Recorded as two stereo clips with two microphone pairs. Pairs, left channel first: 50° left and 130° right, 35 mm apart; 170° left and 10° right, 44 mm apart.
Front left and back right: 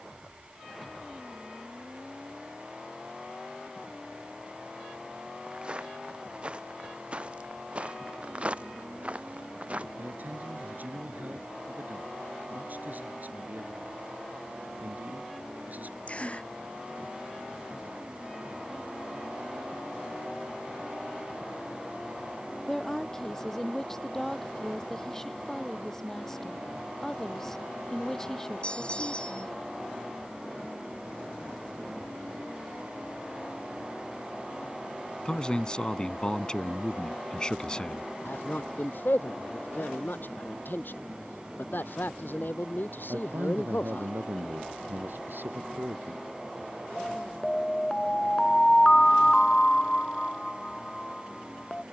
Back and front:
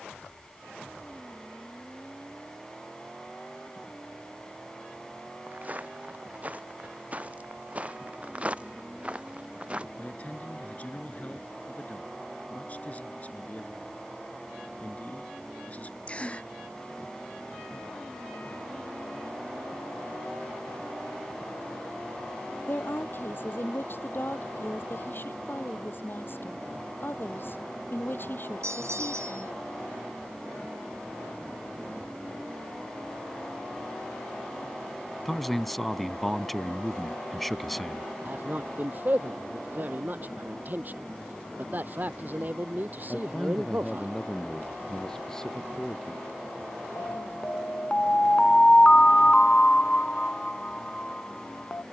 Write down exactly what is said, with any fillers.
There are cases in which the dog feels that he should follow his master, others in which he should precede him. Tarzan saw the involuntary movement and shook his head. I have not been frequently with very much of my intention, but that fact has enabled me to see her in profile. I have another need and a specific quality.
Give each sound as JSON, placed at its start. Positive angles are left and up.
{"t": 5.5, "sound": "footsteps", "azimuth_deg": -65}
{"t": 10.0, "sound": "a man speaking", "azimuth_deg": -140}
{"t": 16.1, "sound": "a gasp", "azimuth_deg": 105}
{"t": 22.7, "sound": "a woman speaking", "azimuth_deg": 130}
{"t": 28.6, "sound": "a bell", "azimuth_deg": -5}
{"t": 35.2, "sound": "a man speaking", "azimuth_deg": 85}
{"t": 38.2, "sound": "a man speaking", "azimuth_deg": 40}
{"t": 43.1, "sound": "a man speaking", "azimuth_deg": -115}
{"t": 47.0, "sound": "an alarm", "azimuth_deg": 110}